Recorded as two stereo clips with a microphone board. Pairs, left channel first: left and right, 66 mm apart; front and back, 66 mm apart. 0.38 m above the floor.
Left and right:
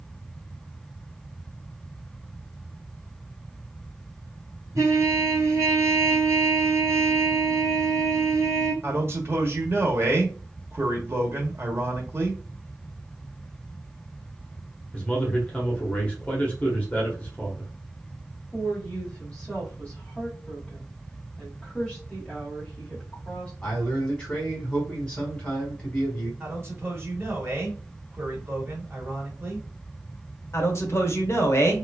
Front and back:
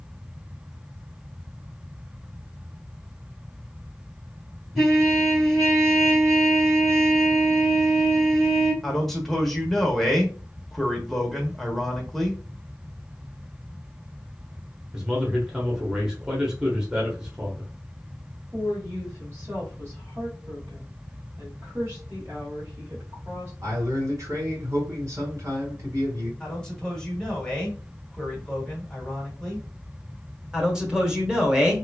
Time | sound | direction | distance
4.8 | a trumpet | 90° right | 1.6 m
8.8 | a man speaking | 85° right | 1.1 m
14.9 | a man speaking | 120° left | 0.9 m
18.5 | a woman speaking | 155° left | 1.6 m
23.6 | a man speaking | 165° left | 2 m
26.4 | a man speaking | 70° right | 1.5 m
30.5 | a man speaking | 105° left | 1.1 m